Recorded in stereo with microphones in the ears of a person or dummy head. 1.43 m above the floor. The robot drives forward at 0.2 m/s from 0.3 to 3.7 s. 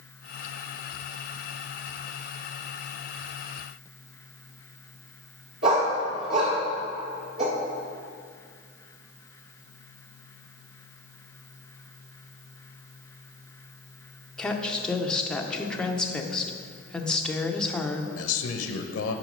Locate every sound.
5.6 s a dog barking: 50° right (ahead or behind), 1.9 m
14.4 s a woman speaking: 5° left (ahead or behind), 0.5 m
18.2 s a man speaking: 70° left (ahead or behind), 0.6 m